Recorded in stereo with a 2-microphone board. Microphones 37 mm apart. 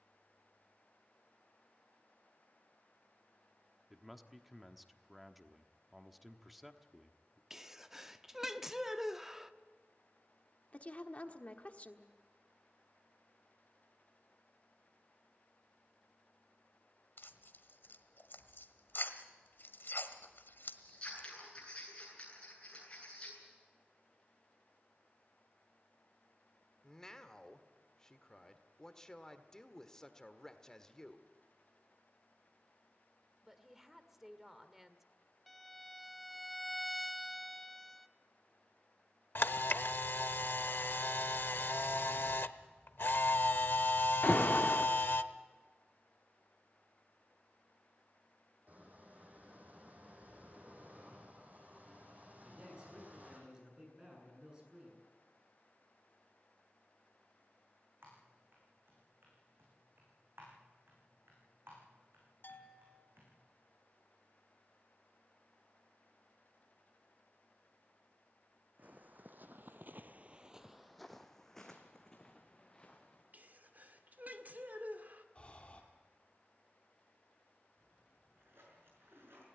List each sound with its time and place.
3.9 s a man speaking: 5° right (ahead or behind), 1.1 m
7.5 s a sneeze: 10° right (ahead or behind), 0.7 m
10.7 s a woman speaking: 35° left (ahead or behind), 1.2 m
17.2 s tearing paper: 70° left (ahead or behind), 1.4 m
20.8 s scissors: 25° left (ahead or behind), 8.5 m
26.8 s a man speaking: 15° left (ahead or behind), 1.4 m
33.4 s a woman speaking: 10° right (ahead or behind), 1.6 m
35.5 s a violin: centre (ahead or behind), 0.7 m
39.4 s a camera shutter: 70° left (ahead or behind), 0.7 m
44.2 s an alarm: 40° left (ahead or behind), 1.2 m
48.7 s a squeak: 45° right (ahead or behind), 4.5 m
52.4 s a man speaking: 25° right (ahead or behind), 7.5 m
58.0 s typing on a keyboard: 70° right (ahead or behind), 7.5 m
62.4 s a bell: 65° left (ahead or behind), 1.7 m
68.8 s footsteps: 45° right (ahead or behind), 1.9 m; by 73.2 s 20° left (ahead or behind), 4 m
73.3 s a sneeze: 50° right (ahead or behind), 1.7 m
75.3 s breathing: 30° left (ahead or behind), 3 m
77.8 s a splash: 80° right, 6 m